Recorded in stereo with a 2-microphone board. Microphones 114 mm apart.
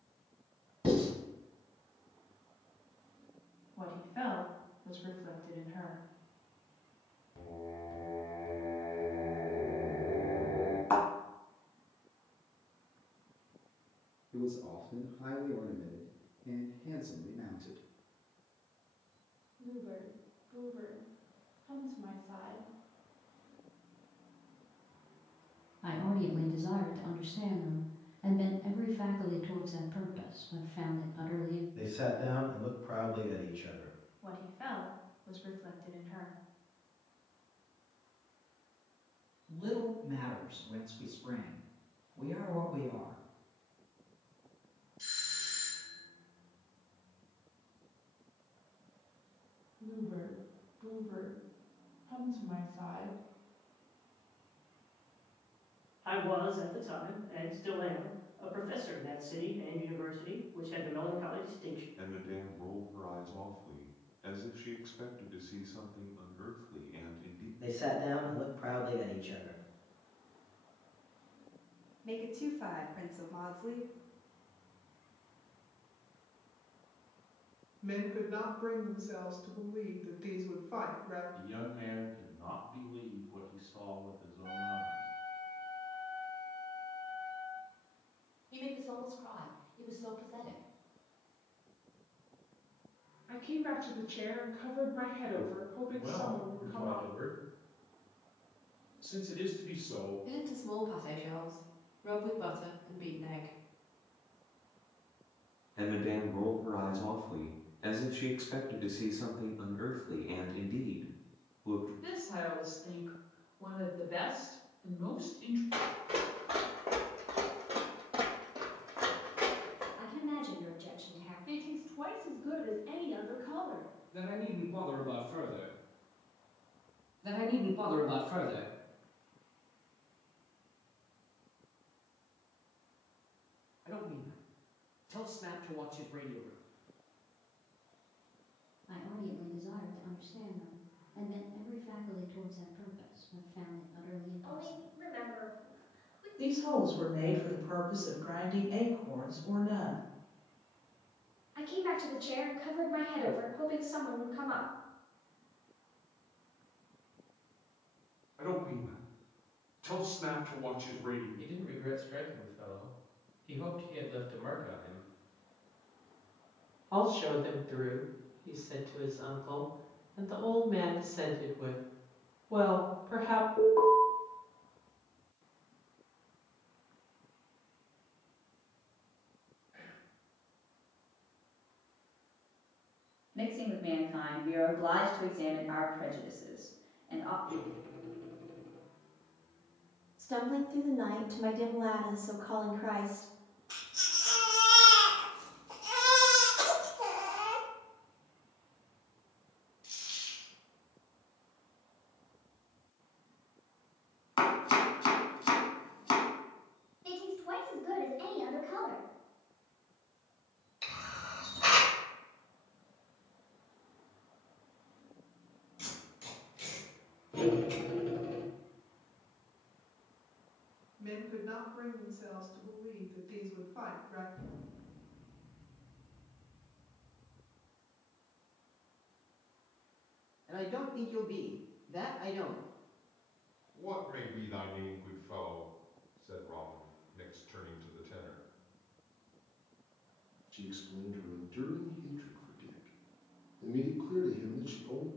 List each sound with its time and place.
0.8 s writing: 55° right (ahead or behind), 1.8 m
3.8 s a woman speaking: 20° left (ahead or behind), 1.3 m
7.3 s singing: 35° left (ahead or behind), 0.6 m
10.9 s a thud: 15° left (ahead or behind), 1.0 m
14.3 s a man speaking: 35° left (ahead or behind), 1.1 m
19.6 s a woman speaking: 25° right (ahead or behind), 1.0 m
25.8 s a woman speaking: 10° left (ahead or behind), 1.0 m
31.8 s a man speaking: 10° right (ahead or behind), 1.2 m
34.2 s a woman speaking: centre (ahead or behind), 1.0 m
39.5 s a man speaking: 40° right (ahead or behind), 1.8 m
45.0 s a doorbell: 25° right (ahead or behind), 1.9 m
49.8 s a woman speaking: 25° right (ahead or behind), 1.5 m
56.0 s a man speaking: 25° right (ahead or behind), 1.7 m
62.0 s a man speaking: 10° left (ahead or behind), 1.3 m
67.6 s a man speaking: 25° right (ahead or behind), 1.1 m
72.0 s a woman speaking: 5° right (ahead or behind), 1.0 m
77.8 s a woman speaking: 10° right (ahead or behind), 1.0 m
81.3 s a man speaking: 10° left (ahead or behind), 1.8 m
84.4 s a trumpet: 35° right (ahead or behind), 1.6 m
88.5 s a woman speaking: 20° left (ahead or behind), 1.0 m
93.3 s a woman speaking: 25° left (ahead or behind), 1.6 m
95.9 s a man speaking: 15° left (ahead or behind), 1.5 m
100.2 s a woman speaking: 20° left (ahead or behind), 0.9 m
105.8 s a man speaking: 30° left (ahead or behind), 1.2 m
112.0 s a woman speaking: 15° left (ahead or behind), 1.5 m
115.7 s running footsteps: 50° right (ahead or behind), 1.3 m; by 119.9 s 5° right (ahead or behind), 1.1 m
120.0 s a woman speaking: 30° right (ahead or behind), 1.3 m
121.5 s a woman speaking: 20° right (ahead or behind), 1.1 m
124.1 s a man speaking: 25° left (ahead or behind), 1.9 m
127.2 s a man speaking: 40° right (ahead or behind), 1.2 m
133.8 s a man speaking: 25° left (ahead or behind), 1.1 m
138.9 s a woman speaking: 30° left (ahead or behind), 1.4 m
144.4 s a woman speaking: 55° right (ahead or behind), 1.8 m
146.4 s a woman speaking: 40° right (ahead or behind), 1.4 m
151.6 s a woman speaking: 40° right (ahead or behind), 1.6 m
158.4 s a man speaking: 20° right (ahead or behind), 1.5 m
161.4 s a man speaking: 5° right (ahead or behind), 1.4 m
166.9 s a woman speaking: 30° right (ahead or behind), 1.0 m
173.6 s an alarm: 35° left (ahead or behind), 0.8 m
179.7 s whispering: 5° right (ahead or behind), 1.3 m
183.3 s a woman speaking: 45° right (ahead or behind), 1.3 m
187.4 s cutlery clinking: 55° right (ahead or behind), 1.1 m
190.2 s a woman speaking: 20° right (ahead or behind), 1.0 m
193.7 s a baby crying: 35° right (ahead or behind), 0.8 m
199.8 s a dropped coin: 40° left (ahead or behind), 0.7 m
204.4 s chopping: 50° left (ahead or behind), 0.6 m
207.0 s a woman speaking: 10° right (ahead or behind), 1.1 m
210.8 s a camera shutter: 50° left (ahead or behind), 1.8 m
215.8 s tape being pulled: 55° left (ahead or behind), 2.0 m
217.3 s cutlery clinking: 35° left (ahead or behind), 1.1 m
221.0 s a woman speaking: 35° right (ahead or behind), 1.2 m
224.3 s an explosion: 65° left (ahead or behind), 2.0 m
230.5 s a man speaking: 5° left (ahead or behind), 1.1 m
233.7 s a man speaking: 20° left (ahead or behind), 1.6 m
240.5 s a man speaking: 40° right (ahead or behind), 1.3 m